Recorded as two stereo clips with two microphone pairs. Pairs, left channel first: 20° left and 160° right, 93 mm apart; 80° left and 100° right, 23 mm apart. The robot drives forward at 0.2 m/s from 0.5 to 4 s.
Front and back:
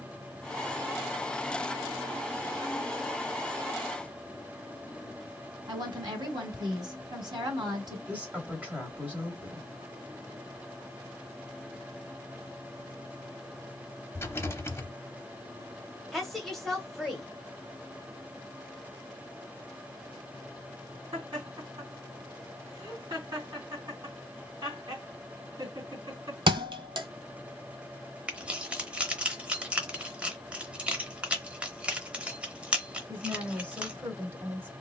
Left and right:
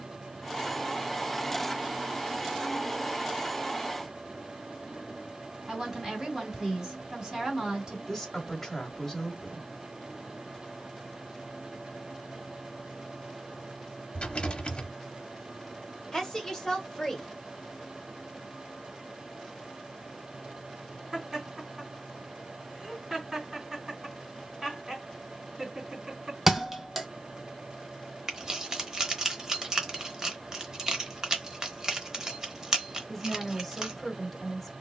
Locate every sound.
5.7 s a woman speaking: 160° right, 2 m
8.1 s a woman speaking: 150° left, 1.0 m
14.2 s a rattle: 70° left, 0.5 m
16.1 s a woman speaking: 105° left, 1.0 m
21.1 s laughter: 160° right, 2 m
26.5 s a thud: straight behind, 0.5 m
28.3 s keys jangling: 110° right, 0.7 m
33.1 s a woman speaking: 165° left, 1.1 m